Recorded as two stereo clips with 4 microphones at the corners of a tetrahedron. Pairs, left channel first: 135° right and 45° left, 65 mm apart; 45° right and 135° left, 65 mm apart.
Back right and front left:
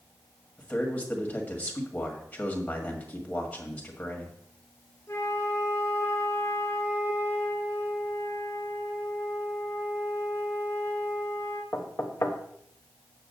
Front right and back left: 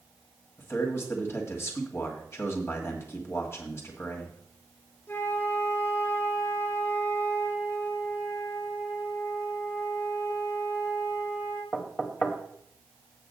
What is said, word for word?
The third was the detective Sweetwater, chosen by them to keep watch on Mister Gray.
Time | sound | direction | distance
0.6 | a man speaking | 80° right | 2 m
5.1 | a flute | 95° right | 4.5 m
11.7 | knocking | 105° right | 1.4 m